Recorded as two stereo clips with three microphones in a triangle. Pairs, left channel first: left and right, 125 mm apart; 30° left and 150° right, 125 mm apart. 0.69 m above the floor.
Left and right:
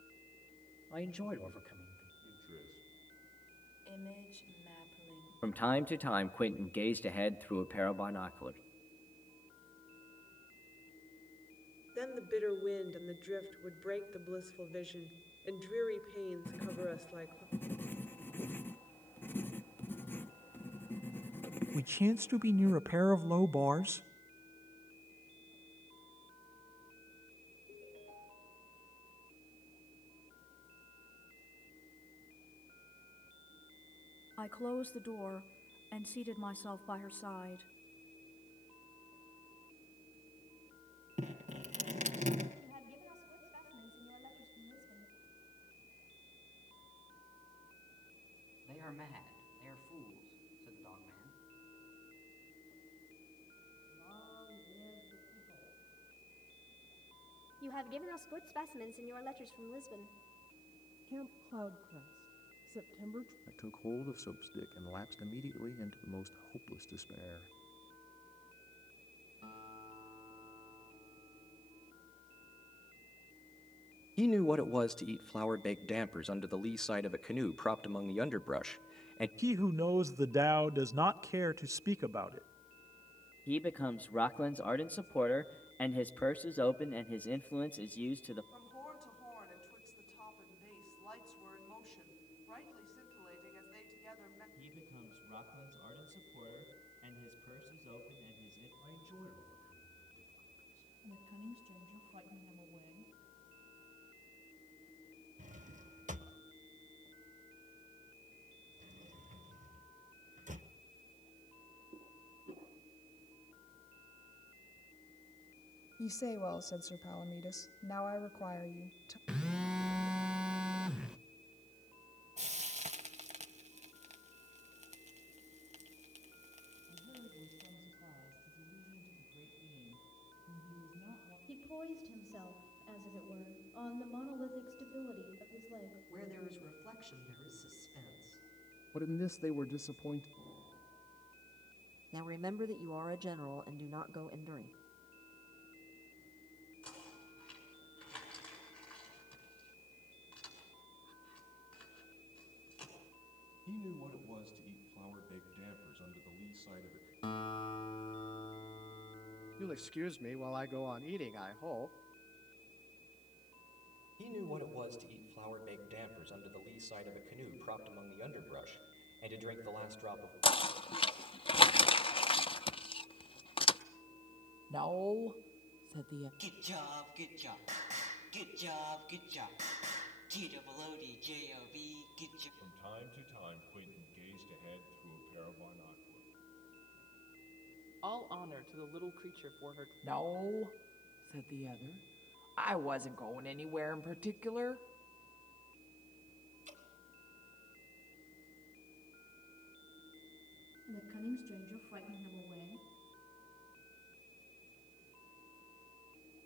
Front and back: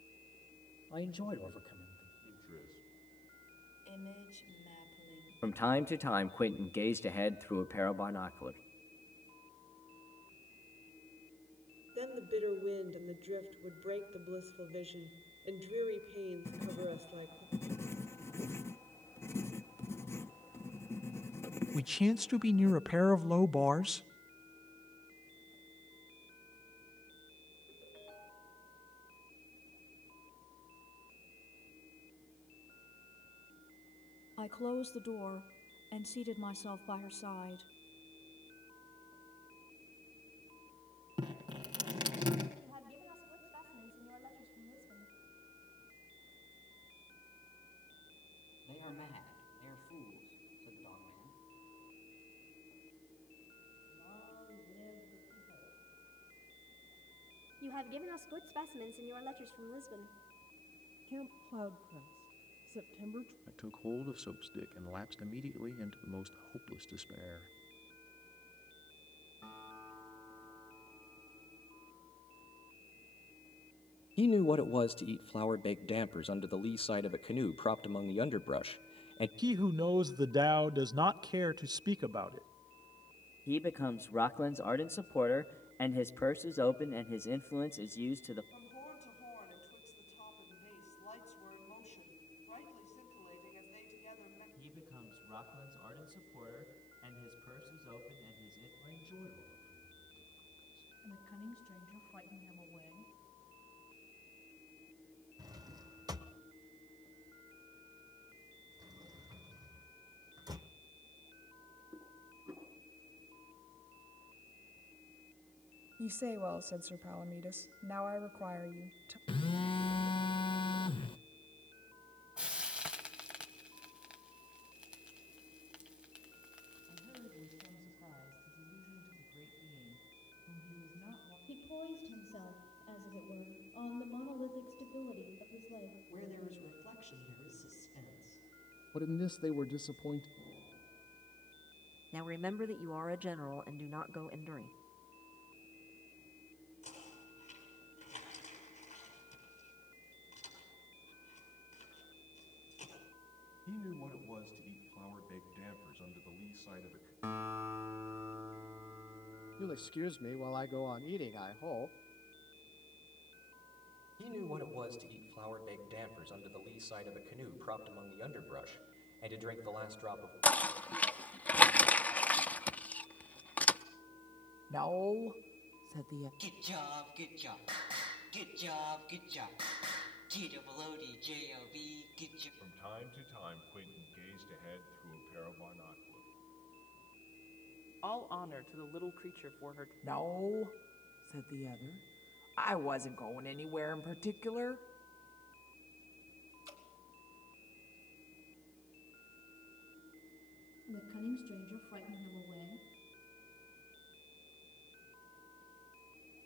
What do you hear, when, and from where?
0.9 s a man speaking: 10° left, 1.3 m
2.2 s a man speaking: 30° right, 7 m
3.9 s a woman speaking: 15° left, 3.5 m
5.4 s a man speaking: 45° left, 0.9 m
11.9 s a woman speaking: straight behind, 2.5 m
16.4 s writing: 50° left, 0.7 m
21.7 s a man speaking: 70° right, 0.6 m
27.7 s a ringtone: 70° right, 3.5 m
34.4 s a woman speaking: 15° left, 0.9 m
41.2 s dripping: 100° right, 3 m
42.6 s a woman speaking: 105° right, 4 m
48.6 s a man speaking: 5° right, 5.5 m
53.9 s a woman speaking: 25° left, 4 m
57.6 s a woman speaking: straight behind, 1.3 m
61.1 s a woman speaking: 135° right, 0.8 m
63.5 s a man speaking: 130° left, 0.7 m
69.4 s a guitar: 45° right, 4 m
74.2 s a man speaking: 5° left, 0.7 m
79.4 s a man speaking: 135° right, 0.5 m
83.5 s a man speaking: 40° left, 0.9 m
88.5 s a woman speaking: 5° left, 5 m
94.6 s a man speaking: 95° right, 5.5 m
98.8 s a man speaking: 25° right, 8 m
101.0 s a woman speaking: 50° right, 5.5 m
105.4 s a drawer: 90° right, 1.2 m
111.9 s dishes clattering: 85° right, 8 m
116.0 s a woman speaking: 145° left, 1.1 m
119.3 s a phone buzzing: 10° right, 0.5 m
122.4 s frying: 70° right, 1.3 m
126.9 s a woman speaking: 55° right, 6 m
131.5 s a woman speaking: straight ahead, 3.5 m
136.1 s a man speaking: straight ahead, 7.5 m
138.9 s a man speaking: 40° left, 0.7 m
140.4 s an explosion: 15° right, 10 m
142.1 s a woman speaking: 85° right, 0.7 m
146.8 s knocking: 10° left, 7.5 m
153.7 s a man speaking: 45° right, 4.5 m
157.2 s a guitar: 140° left, 0.8 m
159.6 s a man speaking: 5° right, 0.6 m
164.2 s a man speaking: 100° right, 4 m
170.4 s knocking: 100° left, 0.6 m
174.7 s a woman speaking: 105° right, 1.0 m
176.4 s singing: 105° right, 2.5 m
182.6 s a man speaking: 70° right, 4 m
188.0 s a woman speaking: 40° right, 1.3 m
190.0 s a woman speaking: 25° right, 1.2 m
196.7 s dripping: 90° right, 5 m
200.9 s a woman speaking: 25° right, 8 m